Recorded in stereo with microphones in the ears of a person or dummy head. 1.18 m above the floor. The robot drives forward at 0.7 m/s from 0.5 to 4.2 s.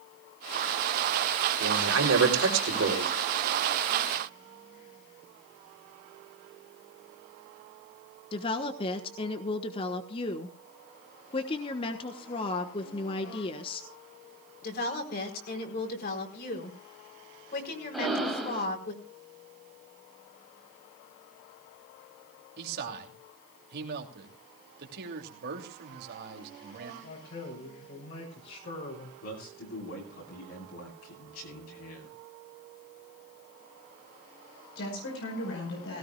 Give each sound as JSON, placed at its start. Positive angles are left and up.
{"t": 1.6, "sound": "a man speaking", "side_deg": -85, "distance_m": 3.5}
{"t": 8.3, "sound": "a woman speaking", "side_deg": 30, "distance_m": 1.1}
{"t": 14.6, "sound": "a woman speaking", "side_deg": 55, "distance_m": 4.0}
{"t": 17.9, "sound": "breathing", "side_deg": 0, "distance_m": 4.0}
{"t": 22.6, "sound": "a man speaking", "side_deg": -60, "distance_m": 2.5}
{"t": 27.0, "sound": "a man speaking", "side_deg": 70, "distance_m": 4.5}
{"t": 29.2, "sound": "a man speaking", "side_deg": 85, "distance_m": 9.5}
{"t": 34.8, "sound": "a woman speaking", "side_deg": 65, "distance_m": 5.5}